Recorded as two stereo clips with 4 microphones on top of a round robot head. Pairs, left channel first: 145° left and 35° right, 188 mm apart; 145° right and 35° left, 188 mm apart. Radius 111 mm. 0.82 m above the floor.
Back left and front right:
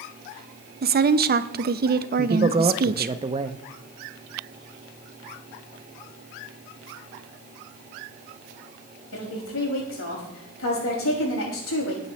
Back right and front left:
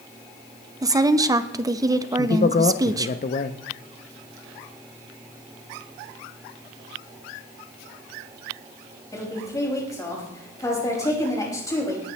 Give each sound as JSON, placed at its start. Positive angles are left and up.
{"t": 0.8, "sound": "a woman speaking", "azimuth_deg": -30, "distance_m": 0.8}
{"t": 2.2, "sound": "a man speaking", "azimuth_deg": -95, "distance_m": 0.7}
{"t": 9.1, "sound": "a woman speaking", "azimuth_deg": 145, "distance_m": 5.5}